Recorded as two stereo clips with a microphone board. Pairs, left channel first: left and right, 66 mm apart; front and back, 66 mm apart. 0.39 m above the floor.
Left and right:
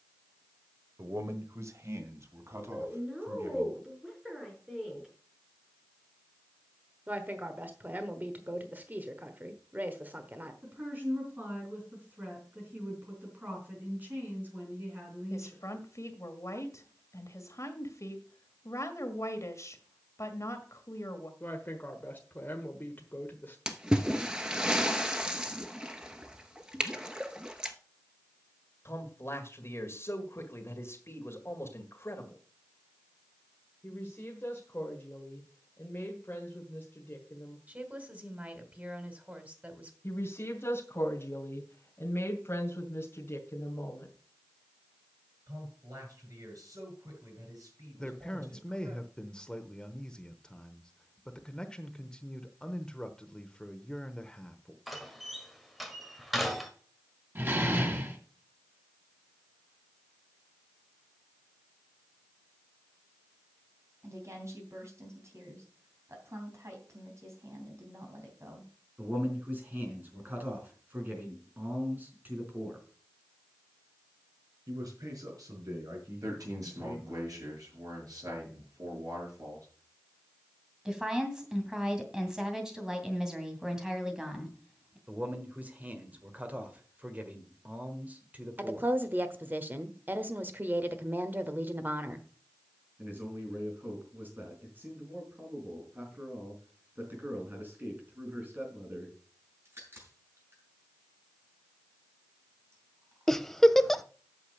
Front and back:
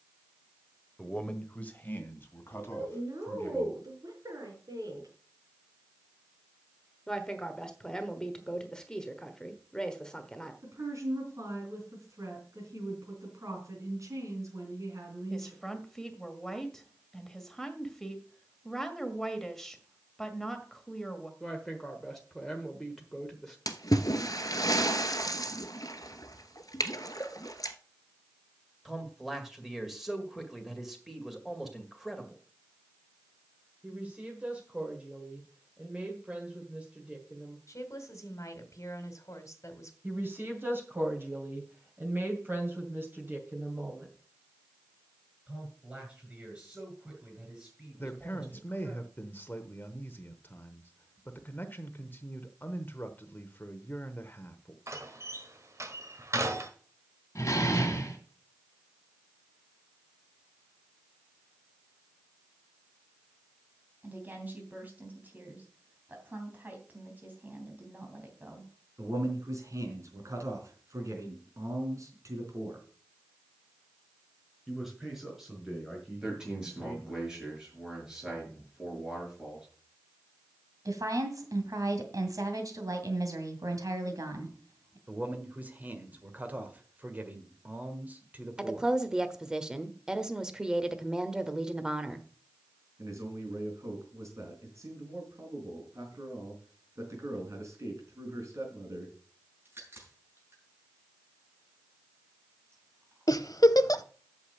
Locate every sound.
1.0 s a man speaking: 85° right, 1.2 m; by 3.7 s 45° right, 3.5 m
2.7 s a woman speaking: 165° right, 4.5 m
7.1 s a woman speaking: 70° right, 1.1 m
10.6 s a woman speaking: 150° right, 4 m
15.3 s a woman speaking: 85° left, 1.7 m
21.4 s a woman speaking: 80° left, 1.3 m
23.7 s a splash: 15° right, 1.0 m
28.9 s a man speaking: 95° left, 1.9 m
33.8 s a woman speaking: 120° left, 1.7 m
37.7 s a woman speaking: 30° right, 2 m
40.0 s a woman speaking: 135° left, 2 m
45.5 s a man speaking: 105° right, 7 m
48.0 s a man speaking: 25° left, 0.9 m
54.9 s a door slam: straight behind, 1.4 m
57.4 s a door slam: 40° right, 1.9 m
64.0 s a woman speaking: 120° right, 3 m
69.0 s a man speaking: 150° right, 3.5 m
74.7 s a man speaking: 95° right, 5 m
76.2 s a man speaking: 105° right, 6.5 m
80.8 s a woman speaking: 165° right, 2.5 m
85.1 s a man speaking: 135° right, 1.6 m
88.6 s a woman speaking: 110° right, 1.0 m
93.0 s a man speaking: 145° right, 4.5 m
99.7 s a crack: 130° right, 5 m
103.3 s a giggle: 5° left, 0.6 m